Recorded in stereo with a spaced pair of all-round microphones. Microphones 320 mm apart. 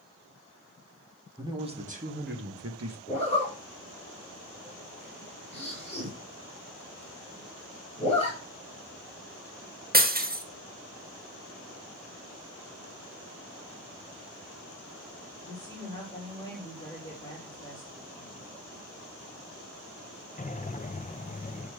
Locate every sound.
1.4 s a man speaking: 10° right (ahead or behind), 2 m; by 3.0 s 60° right (ahead or behind), 1.5 m
3.1 s a zipper: 20° left (ahead or behind), 3.5 m
9.9 s breaking glass: 30° right (ahead or behind), 1.1 m
15.4 s a woman speaking: 10° left (ahead or behind), 3.5 m
20.4 s breathing: 25° left (ahead or behind), 0.6 m